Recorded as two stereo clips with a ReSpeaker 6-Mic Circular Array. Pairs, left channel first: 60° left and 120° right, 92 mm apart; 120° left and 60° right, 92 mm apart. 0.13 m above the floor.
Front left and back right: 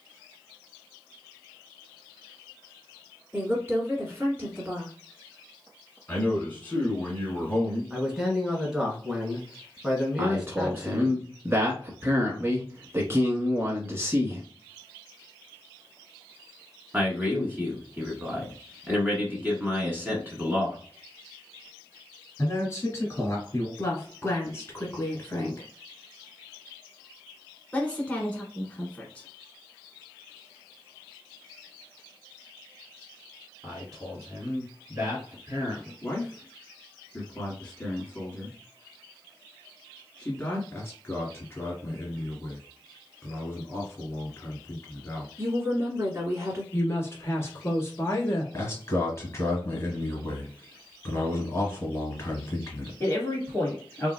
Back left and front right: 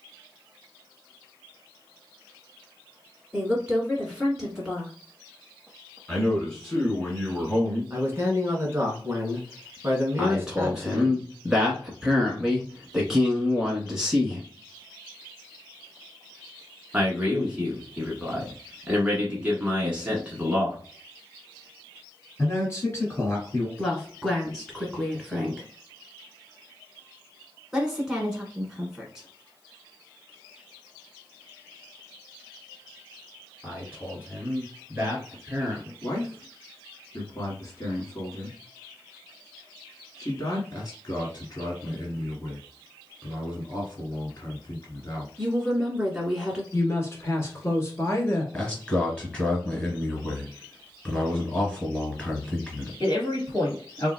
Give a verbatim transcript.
They looked over the front of the bar. I noticed too when you were home. I was standing on the dock when, by the merest I told him that apparently the king wanted to see him. I agree with you, he replied, and am ready to give my assent to the law. And now at six o'clock we will... Bluff glanced quickly at Frank. Let us sit down and talk in comfort. I told him that apparently... Wife? Replied the staring soldier. She died. Asked God to drive my enemy away, but I was an awful long time thinking it out. You will remember that we had a... You must pass close by the... Asked God to drive my enemy away, but I was an awful long time thinking it out. At every point... Out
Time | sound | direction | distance
3.3 | a woman speaking | 130° right | 1.7 m
6.1 | a man speaking | 50° left | 1.4 m
7.9 | a man speaking | 45° right | 1.2 m
10.2 | a man speaking | 135° right | 1.2 m
16.9 | a man speaking | 105° right | 1.1 m
22.4 | a man speaking | 90° left | 1.8 m
23.8 | a woman speaking | 40° left | 1.5 m
27.7 | a woman speaking | 10° left | 1.0 m
33.6 | a man speaking | 125° right | 2.0 m
36.0 | a man speaking | 130° left | 1.3 m
40.7 | a man speaking | 115° left | 1.8 m
45.4 | a woman speaking | 140° right | 1.6 m
46.7 | a woman speaking | 95° left | 1.2 m
48.5 | a man speaking | 55° left | 1.8 m
53.0 | a man speaking | 115° left | 1.7 m